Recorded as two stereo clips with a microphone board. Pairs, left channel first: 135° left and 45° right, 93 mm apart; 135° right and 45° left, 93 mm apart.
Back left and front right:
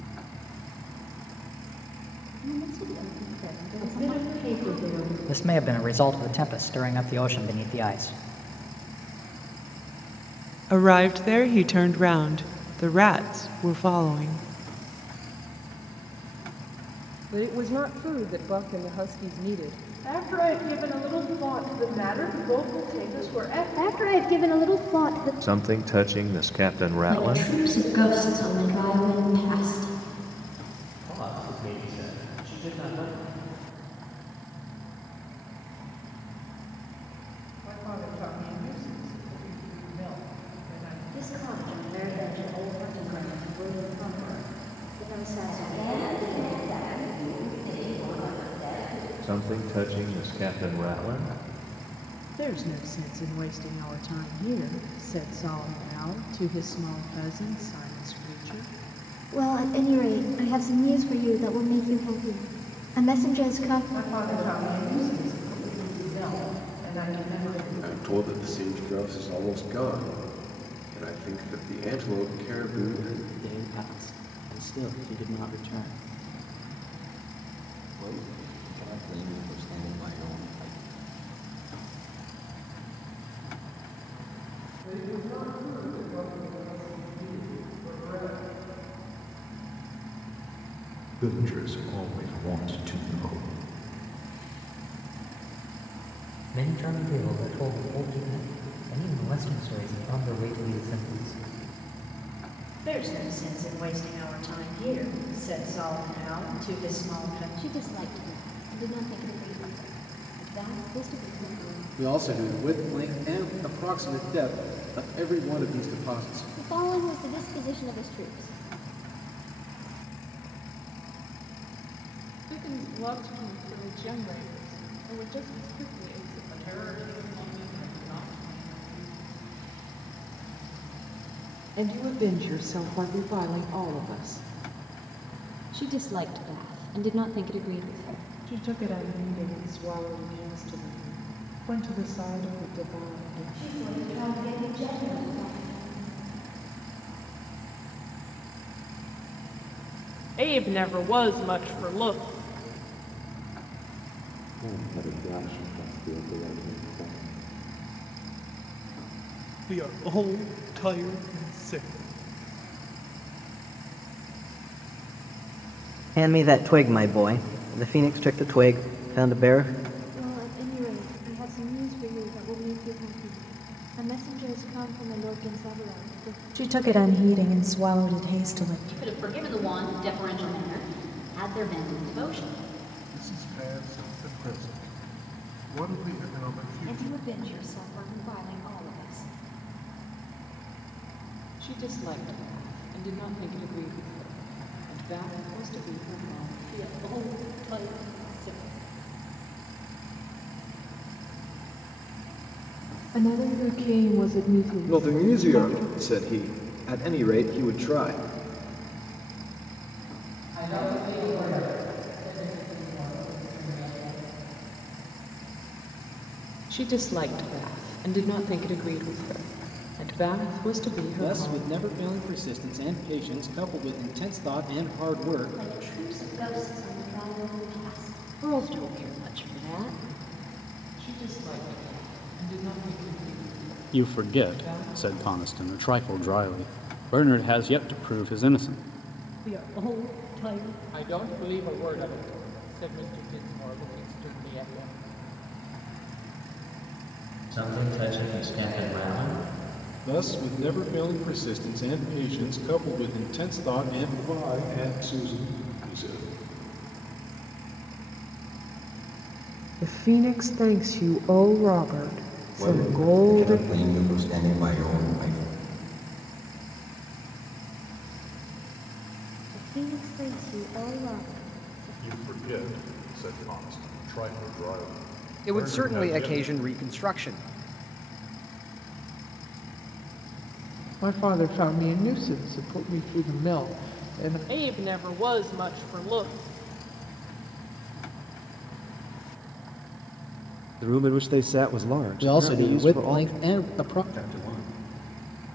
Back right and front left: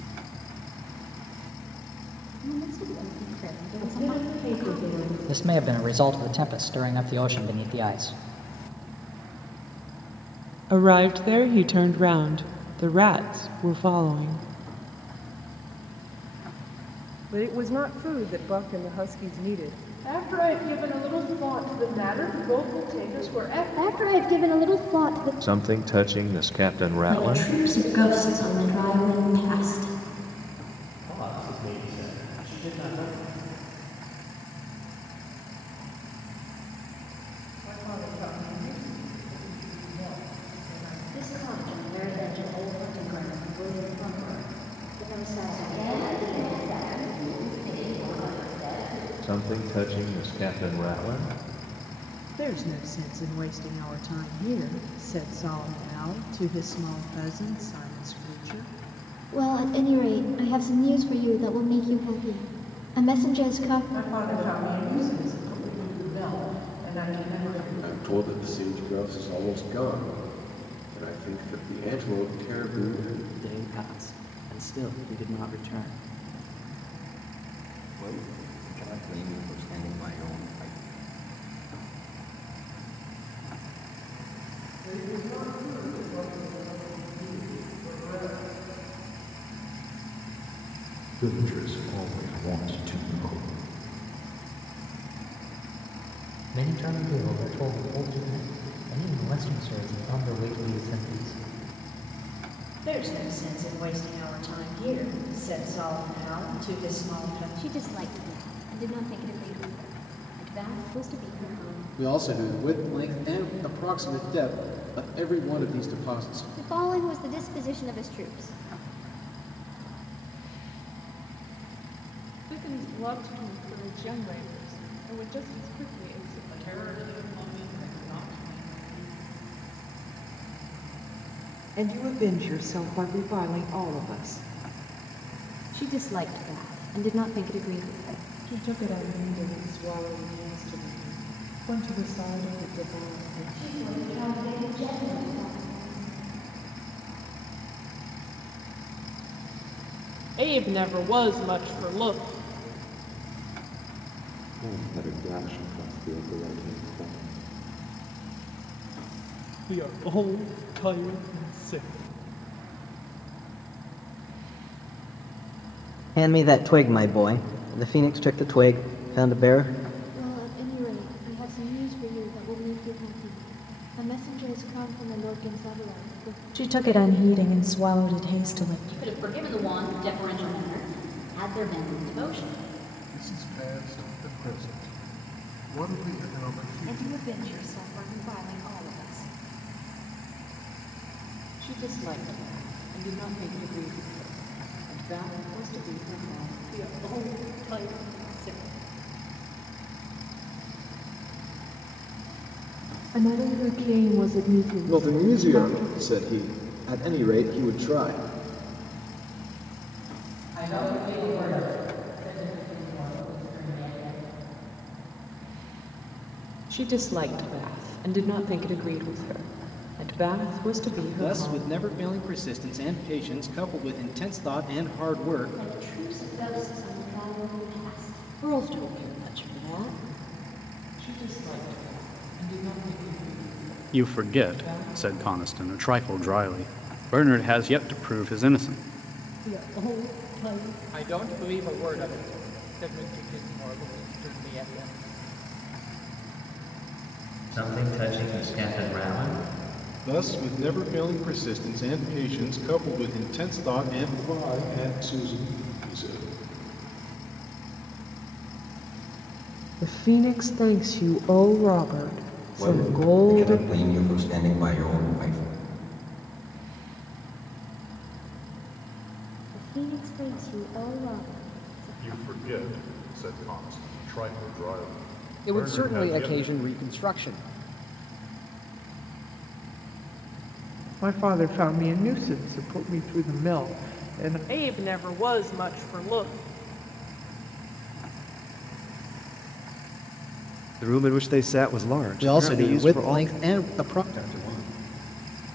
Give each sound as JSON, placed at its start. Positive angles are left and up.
{"t": 2.4, "sound": "a woman speaking", "azimuth_deg": -90, "distance_m": 2.5}
{"t": 3.8, "sound": "a woman speaking", "azimuth_deg": -130, "distance_m": 4.5}
{"t": 5.3, "sound": "a man speaking", "azimuth_deg": 70, "distance_m": 1.0}
{"t": 10.7, "sound": "a woman speaking", "azimuth_deg": 45, "distance_m": 0.7}
{"t": 17.3, "sound": "a woman speaking", "azimuth_deg": -10, "distance_m": 0.9}
{"t": 20.0, "sound": "a woman speaking", "azimuth_deg": -170, "distance_m": 4.5}
{"t": 23.8, "sound": "a woman speaking", "azimuth_deg": 85, "distance_m": 2.0}
{"t": 25.4, "sound": "a man speaking", "azimuth_deg": 5, "distance_m": 0.6}
{"t": 27.1, "sound": "a woman speaking", "azimuth_deg": 170, "distance_m": 8.0}
{"t": 31.0, "sound": "a man speaking", "azimuth_deg": -135, "distance_m": 5.5}
{"t": 37.6, "sound": "a woman speaking", "azimuth_deg": -135, "distance_m": 8.5}
{"t": 41.1, "sound": "a woman speaking", "azimuth_deg": -105, "distance_m": 5.0}
{"t": 45.5, "sound": "a woman speaking", "azimuth_deg": 175, "distance_m": 8.5}
{"t": 49.2, "sound": "a man speaking", "azimuth_deg": -95, "distance_m": 1.5}
{"t": 52.4, "sound": "a woman speaking", "azimuth_deg": 175, "distance_m": 1.1}
{"t": 59.3, "sound": "a woman speaking", "azimuth_deg": -165, "distance_m": 1.9}
{"t": 63.9, "sound": "a woman speaking", "azimuth_deg": 180, "distance_m": 9.5}
{"t": 67.8, "sound": "a man speaking", "azimuth_deg": -130, "distance_m": 4.0}
{"t": 73.3, "sound": "a man speaking", "azimuth_deg": 165, "distance_m": 1.7}
{"t": 78.0, "sound": "a man speaking", "azimuth_deg": -70, "distance_m": 2.5}
{"t": 84.8, "sound": "a woman speaking", "azimuth_deg": -105, "distance_m": 9.0}
{"t": 91.2, "sound": "a man speaking", "azimuth_deg": -130, "distance_m": 4.5}
{"t": 96.5, "sound": "a man speaking", "azimuth_deg": -165, "distance_m": 5.0}
{"t": 102.8, "sound": "a woman speaking", "azimuth_deg": -150, "distance_m": 6.5}
{"t": 107.6, "sound": "a woman speaking", "azimuth_deg": 155, "distance_m": 3.0}
{"t": 112.0, "sound": "a man speaking", "azimuth_deg": -105, "distance_m": 2.5}
{"t": 116.6, "sound": "a woman speaking", "azimuth_deg": 145, "distance_m": 0.9}
{"t": 122.5, "sound": "a woman speaking", "azimuth_deg": 175, "distance_m": 3.0}
{"t": 126.5, "sound": "a man speaking", "azimuth_deg": -165, "distance_m": 6.5}
{"t": 131.8, "sound": "a woman speaking", "azimuth_deg": -20, "distance_m": 1.2}
{"t": 135.7, "sound": "a woman speaking", "azimuth_deg": -70, "distance_m": 1.6}
{"t": 138.5, "sound": "a woman speaking", "azimuth_deg": -130, "distance_m": 1.9}
{"t": 143.5, "sound": "a woman speaking", "azimuth_deg": -130, "distance_m": 8.0}
{"t": 150.4, "sound": "a woman speaking", "azimuth_deg": 65, "distance_m": 1.1}
{"t": 154.6, "sound": "a man speaking", "azimuth_deg": 140, "distance_m": 3.0}
{"t": 159.7, "sound": "a man speaking", "azimuth_deg": -140, "distance_m": 1.3}
{"t": 166.2, "sound": "a man speaking", "azimuth_deg": -105, "distance_m": 0.7}
{"t": 170.1, "sound": "a woman speaking", "azimuth_deg": -105, "distance_m": 2.0}
{"t": 176.6, "sound": "a woman speaking", "azimuth_deg": -95, "distance_m": 1.3}
{"t": 178.9, "sound": "a woman speaking", "azimuth_deg": -130, "distance_m": 6.0}
{"t": 183.1, "sound": "a man speaking", "azimuth_deg": -100, "distance_m": 2.5}
{"t": 186.9, "sound": "a woman speaking", "azimuth_deg": 160, "distance_m": 3.5}
{"t": 191.6, "sound": "a woman speaking", "azimuth_deg": 160, "distance_m": 3.5}
{"t": 196.7, "sound": "a man speaking", "azimuth_deg": -75, "distance_m": 3.5}
{"t": 203.1, "sound": "a woman speaking", "azimuth_deg": 100, "distance_m": 1.3}
{"t": 204.9, "sound": "a man speaking", "azimuth_deg": 75, "distance_m": 1.7}
{"t": 210.6, "sound": "a woman speaking", "azimuth_deg": -90, "distance_m": 9.5}
{"t": 216.7, "sound": "a woman speaking", "azimuth_deg": 95, "distance_m": 2.5}
{"t": 221.2, "sound": "a man speaking", "azimuth_deg": -50, "distance_m": 1.5}
{"t": 225.6, "sound": "a woman speaking", "azimuth_deg": -130, "distance_m": 8.5}
{"t": 228.4, "sound": "a woman speaking", "azimuth_deg": -125, "distance_m": 2.5}
{"t": 231.0, "sound": "a woman speaking", "azimuth_deg": -135, "distance_m": 6.5}
{"t": 233.9, "sound": "a man speaking", "azimuth_deg": 125, "distance_m": 0.5}
{"t": 239.4, "sound": "a man speaking", "azimuth_deg": -145, "distance_m": 1.5}
{"t": 240.9, "sound": "a woman speaking", "azimuth_deg": 150, "distance_m": 2.0}
{"t": 247.5, "sound": "a man speaking", "azimuth_deg": -70, "distance_m": 6.5}
{"t": 250.1, "sound": "a man speaking", "azimuth_deg": 150, "distance_m": 2.0}
{"t": 254.2, "sound": "a man speaking", "azimuth_deg": -110, "distance_m": 4.0}
{"t": 259.8, "sound": "a woman speaking", "azimuth_deg": -100, "distance_m": 0.9}
{"t": 262.6, "sound": "a man speaking", "azimuth_deg": -90, "distance_m": 4.5}
{"t": 269.5, "sound": "a woman speaking", "azimuth_deg": -115, "distance_m": 1.7}
{"t": 272.0, "sound": "a man speaking", "azimuth_deg": 160, "distance_m": 4.0}
{"t": 275.5, "sound": "a man speaking", "azimuth_deg": -135, "distance_m": 0.5}
{"t": 281.0, "sound": "a woman speaking", "azimuth_deg": 115, "distance_m": 1.0}
{"t": 284.5, "sound": "a woman speaking", "azimuth_deg": -75, "distance_m": 0.8}
{"t": 290.8, "sound": "a man speaking", "azimuth_deg": -55, "distance_m": 0.5}
{"t": 292.2, "sound": "a man speaking", "azimuth_deg": 140, "distance_m": 0.8}
{"t": 294.1, "sound": "a man speaking", "azimuth_deg": -170, "distance_m": 3.0}